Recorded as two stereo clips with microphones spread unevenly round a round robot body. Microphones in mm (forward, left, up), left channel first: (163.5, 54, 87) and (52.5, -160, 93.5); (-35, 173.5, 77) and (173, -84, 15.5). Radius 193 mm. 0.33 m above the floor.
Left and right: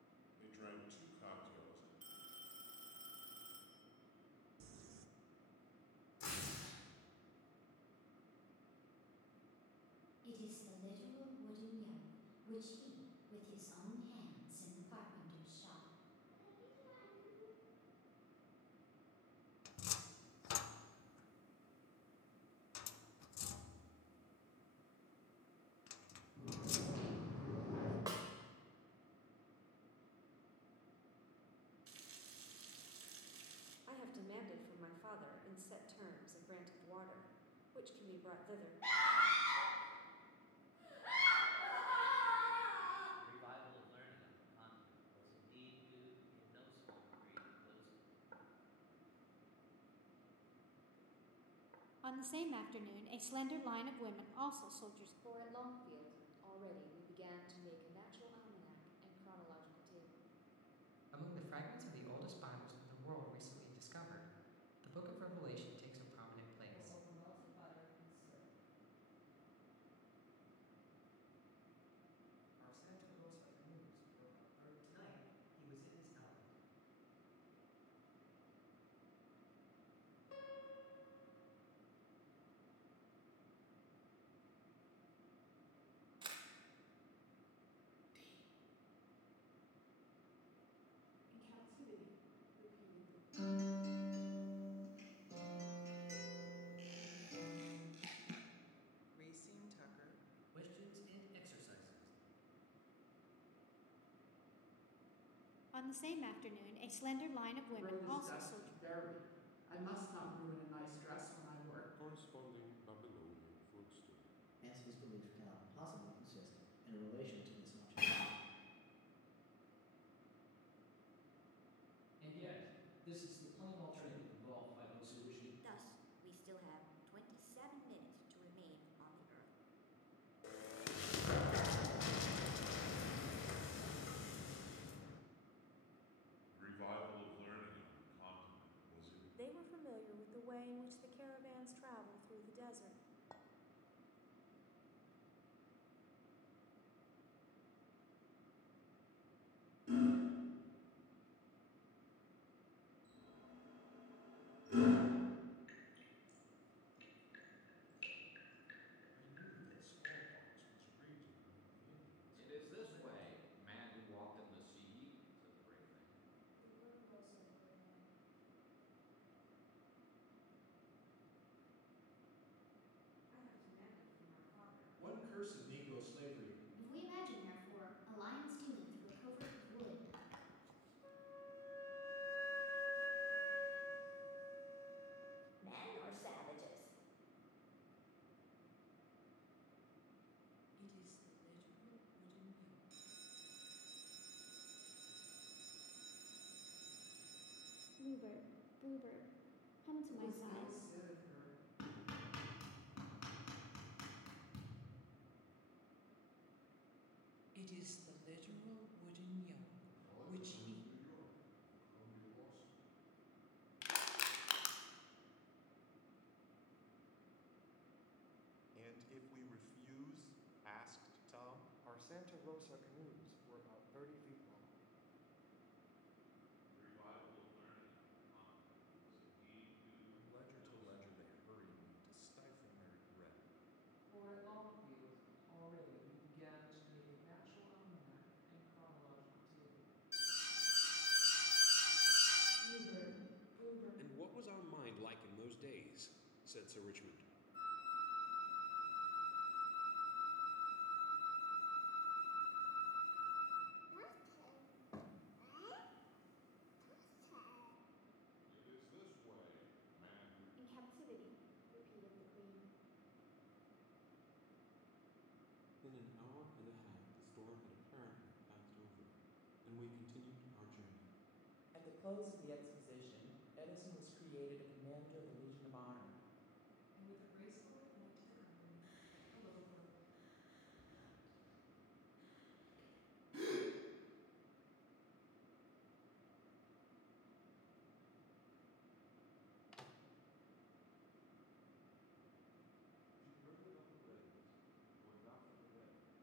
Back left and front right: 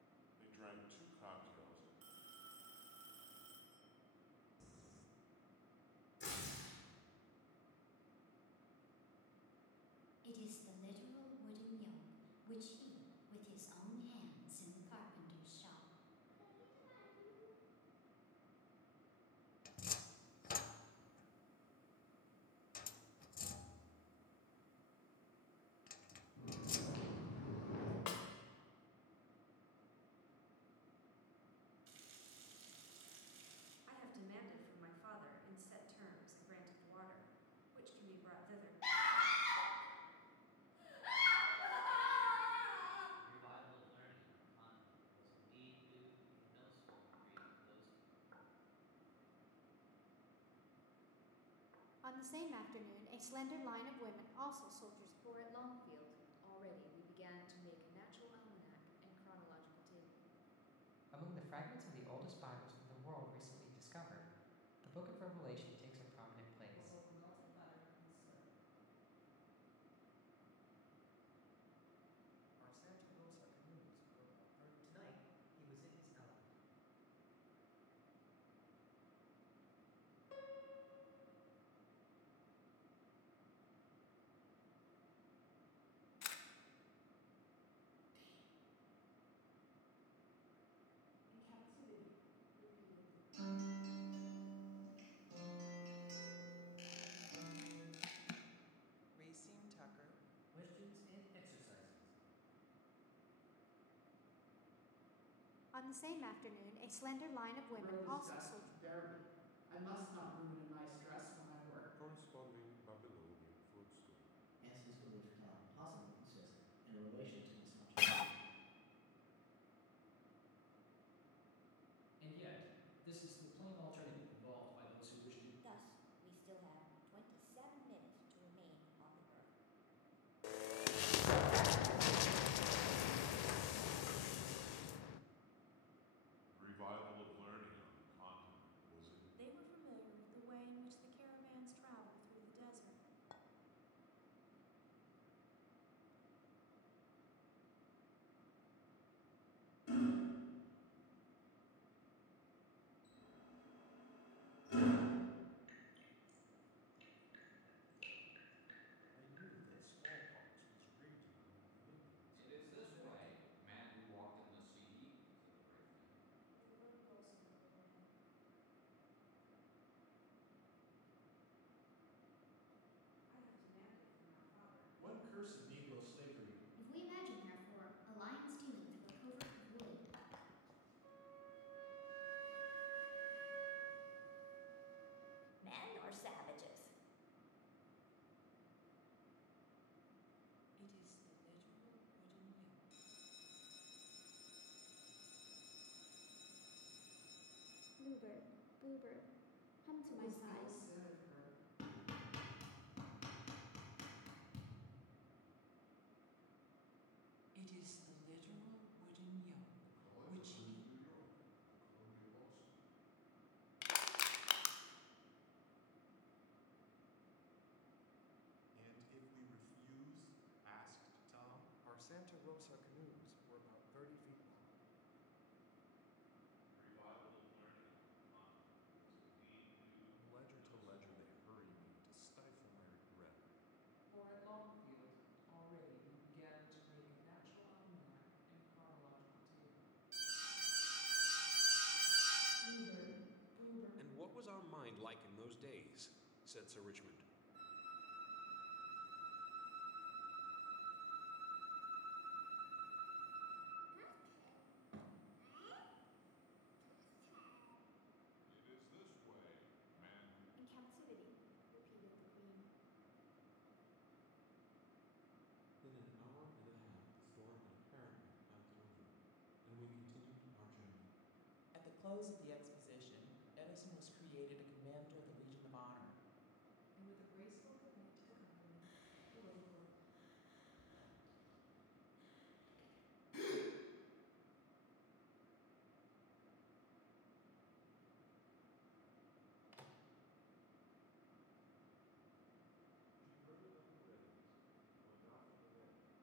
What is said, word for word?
They drank two cocktails. It is the literal wooden yoke which he, with his own hands in the carpenter's shop. I have demanded from my father in set terms a grant of water, which can be brought thither. Revival of learning and conduct was indeed due in no small degree to those. On the same afternoon, a slender line of women, also soldiers, for at Longfield already we began to make a natural almanac and chronological table. Among the fragments of the oldest Bibles in the world recently discovered, the Book of Revelation takes a prominent place. Our Santa Rosa news broke tonight. He was in his element. In captivity. Racine Tucker. Questions and exercises. On the same afternoon, a slender line of women, Rose also soldiers. Barely. I must not ruin a nice dress when I work. Corresponding Babylonian footstool. Anthony's belief cannot possibly consist in a relation to this controversy. And yet, this is the plain alternative involved by those who wish to. Thus, we still have twenty-seven minutes to remain on the earth. Revival of learning on the continent, was it? They were familiar with the way in which the caravans traveled through the desert. Curse of Negro slavery. If we imagine, therefore, a lion stealing through a covert of wood. Men or savages? It is the literal wooden yoke. Bluebird, Bluebird, come to my side. It is the literal wooden yoke, which he... And if we refuse, asked Tom, our Santa Rosa canoes were about thirty feet long. The revival of learning was indeed due. Ledger to ledger they hurried to stifle their regret. For at Longfield already we began to make a natural almanac and chronological table. Bluebird, Bluebird. And what was our mind like in those days? Said Sir Richmond. It is this way, man. In captivity, repeated the Queen. In an hour and a half, the storm had apparently passed over, and we continued our journey. At the close of the exposition, Edison was created a commander of the Legion of Honor. And with a graceful point to the company, a little work.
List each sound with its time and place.
0.4 s a man speaking: 25° left, 2.5 m
2.0 s a phone ringing: 60° right, 2.5 m
4.6 s crumpling: 130° right, 0.5 m
6.2 s tearing paper: 70° left, 4 m
10.2 s a woman speaking: 135° left, 2.5 m
16.3 s singing: 95° left, 4.5 m
19.6 s a cupboard door: 60° left, 0.6 m
26.4 s snoring: 145° left, 3 m
28.1 s a snare drum: 165° left, 1.2 m
31.9 s a running tap: 95° right, 1.1 m
33.9 s a woman speaking: 50° right, 2 m
38.8 s a scream: 145° left, 3.5 m
43.2 s a man speaking: 35° right, 2.5 m
46.9 s knocking: 75° right, 1.4 m
52.0 s a woman speaking: 80° right, 0.9 m
55.2 s a woman speaking: straight behind, 1.3 m
61.1 s a man speaking: 135° right, 1.8 m
66.7 s a woman speaking: 135° left, 5 m
72.6 s a man speaking: 75° left, 2.5 m
74.8 s a man speaking: 40° left, 4 m
80.3 s a piano: 75° left, 1.4 m
86.2 s a camera shutter: 175° left, 0.6 m
88.2 s whispering: 30° right, 5 m
91.3 s a woman speaking: 150° right, 2.5 m
93.3 s a guitar: 40° right, 4.5 m
96.8 s a squeak: 170° left, 0.7 m
99.2 s a woman speaking: 35° left, 1.5 m
100.5 s a man speaking: 130° right, 1.9 m
105.7 s a woman speaking: 35° left, 0.9 m
107.7 s a woman speaking: 15° right, 5.5 m
112.0 s a man speaking: 35° left, 1.4 m
114.6 s a man speaking: 15° right, 6 m
118.0 s a guitar: 125° left, 0.7 m
122.2 s a man speaking: 150° left, 4 m
125.6 s a woman speaking: 110° right, 1.2 m
130.4 s an explosion: 105° left, 0.6 m
136.5 s a man speaking: 20° left, 3 m
139.3 s a woman speaking: 35° right, 1.4 m
143.3 s a clink: 125° left, 0.7 m
149.9 s hammering: 175° left, 3 m
155.7 s dripping: 20° left, 4.5 m
159.2 s a man speaking: 40° left, 2.5 m
162.3 s a man speaking: 30° right, 4.5 m
166.5 s a woman speaking: 105° left, 3.5 m
173.3 s a woman speaking: 165° left, 4 m
175.0 s a man speaking: 85° right, 3 m
176.8 s a woman speaking: 75° left, 3.5 m
179.0 s footsteps: 120° left, 1.2 m; by 182.0 s 105° right, 1.9 m
181.0 s a flute: 20° right, 1.0 m
185.6 s a woman speaking: 140° left, 1.5 m
190.8 s a woman speaking: 50° left, 2 m
192.9 s a bell: 150° right, 1.2 m
198.0 s a woman speaking: 70° left, 1.0 m
200.0 s a woman speaking: 135° left, 3.5 m
201.8 s hammering: 60° left, 4 m
207.6 s a woman speaking: 65° right, 1.7 m
209.8 s a man speaking: 110° left, 5 m
213.8 s crushing: 85° left, 0.8 m
218.8 s a man speaking: 30° right, 1.7 m
221.8 s a man speaking: 160° left, 1.0 m
226.7 s a man speaking: 155° left, 5.5 m
230.1 s a man speaking: 90° left, 1.6 m
234.1 s a woman speaking: 150° left, 3 m
240.1 s an alarm: 40° right, 5 m
242.6 s a woman speaking: 115° left, 6 m
244.0 s a man speaking: 25° left, 1.0 m
247.5 s a flute: 45° right, 5 m
253.9 s a child speaking: 10° right, 1.5 m
258.5 s a man speaking: 125° left, 2.0 m
260.6 s a woman speaking: 160° left, 1.6 m
265.8 s a man speaking: 75° right, 1.4 m
271.7 s a woman speaking: 140° left, 1.7 m
277.0 s a woman speaking: 70° left, 3.5 m
278.8 s whispering: 105° left, 1.9 m
283.3 s a gasp: 170° left, 3 m
289.7 s a microwave: 15° right, 1.2 m
293.2 s a man speaking: 15° right, 3 m